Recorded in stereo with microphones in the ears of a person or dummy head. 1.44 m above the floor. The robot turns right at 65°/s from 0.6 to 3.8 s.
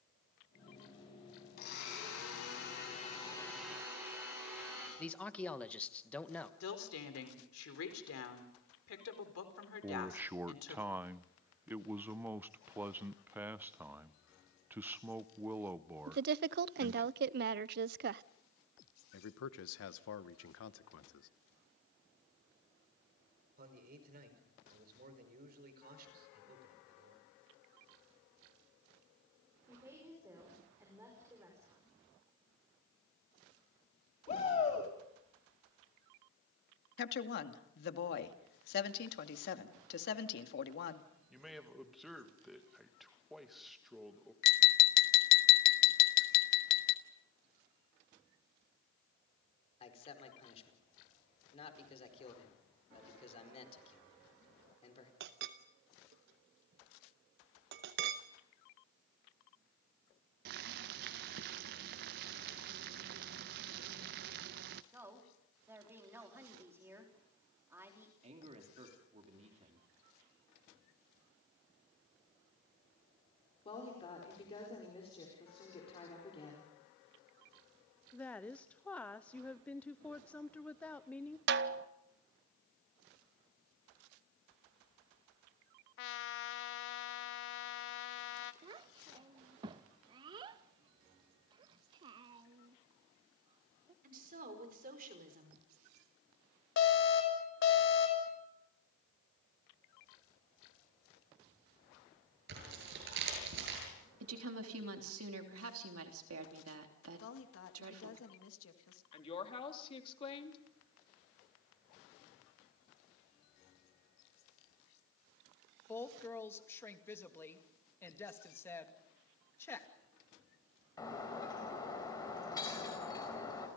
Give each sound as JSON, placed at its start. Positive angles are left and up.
{"t": 1.6, "sound": "a blender", "azimuth_deg": 45, "distance_m": 9.0}
{"t": 5.0, "sound": "a man speaking", "side_deg": 5, "distance_m": 1.4}
{"t": 6.6, "sound": "a woman speaking", "side_deg": 85, "distance_m": 4.0}
{"t": 9.8, "sound": "a man speaking", "side_deg": -10, "distance_m": 0.6}
{"t": 16.1, "sound": "a woman speaking", "side_deg": -60, "distance_m": 0.5}
{"t": 19.1, "sound": "a man speaking", "side_deg": 75, "distance_m": 1.0}
{"t": 23.6, "sound": "a man speaking", "side_deg": -55, "distance_m": 4.5}
{"t": 29.7, "sound": "a woman speaking", "side_deg": -15, "distance_m": 5.5}
{"t": 34.3, "sound": "a shout", "side_deg": 40, "distance_m": 4.0}
{"t": 37.0, "sound": "a woman speaking", "side_deg": 55, "distance_m": 2.0}
{"t": 41.3, "sound": "a man speaking", "side_deg": 0, "distance_m": 2.0}
{"t": 44.4, "sound": "tapping", "side_deg": 60, "distance_m": 1.4}
{"t": 49.8, "sound": "a man speaking", "side_deg": 30, "distance_m": 4.5}
{"t": 55.2, "sound": "a clink", "side_deg": -55, "distance_m": 0.8}
{"t": 60.5, "sound": "boiling", "side_deg": -55, "distance_m": 0.8}
{"t": 64.9, "sound": "a woman speaking", "side_deg": -15, "distance_m": 4.0}
{"t": 68.2, "sound": "a man speaking", "side_deg": -40, "distance_m": 3.0}
{"t": 73.7, "sound": "a woman speaking", "side_deg": 30, "distance_m": 4.5}
{"t": 78.1, "sound": "a woman speaking", "side_deg": 10, "distance_m": 0.7}
{"t": 81.5, "sound": "a snare drum", "side_deg": -55, "distance_m": 0.9}
{"t": 86.0, "sound": "a trumpet", "side_deg": 55, "distance_m": 1.1}
{"t": 88.6, "sound": "a child speaking", "side_deg": -30, "distance_m": 0.8}
{"t": 94.0, "sound": "a woman speaking", "side_deg": -50, "distance_m": 5.0}
{"t": 96.8, "sound": "an alarm", "side_deg": 65, "distance_m": 5.5}
{"t": 102.5, "sound": "tearing paper", "side_deg": -70, "distance_m": 8.0}
{"t": 104.2, "sound": "a woman speaking", "side_deg": -85, "distance_m": 3.0}
{"t": 107.2, "sound": "a woman speaking", "side_deg": 80, "distance_m": 2.0}
{"t": 109.1, "sound": "a woman speaking", "side_deg": 30, "distance_m": 3.0}
{"t": 115.9, "sound": "a woman speaking", "side_deg": 15, "distance_m": 2.5}
{"t": 121.0, "sound": "breaking glass", "side_deg": 20, "distance_m": 4.5}